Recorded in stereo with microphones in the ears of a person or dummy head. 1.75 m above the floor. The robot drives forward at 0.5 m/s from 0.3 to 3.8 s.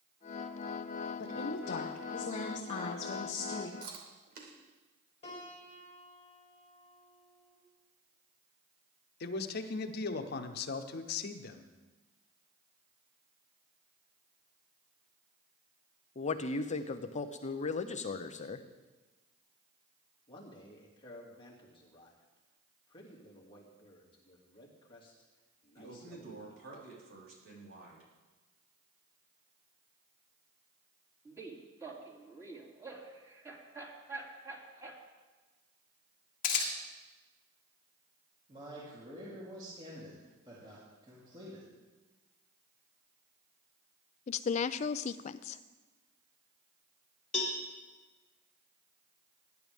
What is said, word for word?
But in the dark, his lamb's eyes were mysterious. It was taking a deal upon himself to exceed them. What do you think of the Pope's new religious order, sir? One day, a pair of bantams arrived. Pretty little white birds with red crests. He opened the door partly at first, then wide. Be fucking real. My career was ended, but not completed. It's the natural sequence.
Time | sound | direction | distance
1.2 | a woman speaking | 60° left (ahead or behind) | 1.0 m
3.8 | chewing | 60° right (ahead or behind) | 2.5 m
5.2 | a piano | 35° left (ahead or behind) | 4 m
9.2 | a man speaking | 65° left (ahead or behind) | 1.1 m
16.1 | a man speaking | 40° left (ahead or behind) | 0.8 m
20.3 | a man speaking | 30° left (ahead or behind) | 2.5 m
25.8 | a man speaking | 80° right | 5 m
31.2 | a man speaking | 20° right (ahead or behind) | 3 m
36.4 | a camera shutter | 45° left (ahead or behind) | 1.7 m
38.5 | a man speaking | 35° right (ahead or behind) | 3.5 m
44.3 | a woman speaking | 45° left (ahead or behind) | 0.5 m
47.3 | a cowbell | 45° left (ahead or behind) | 1.6 m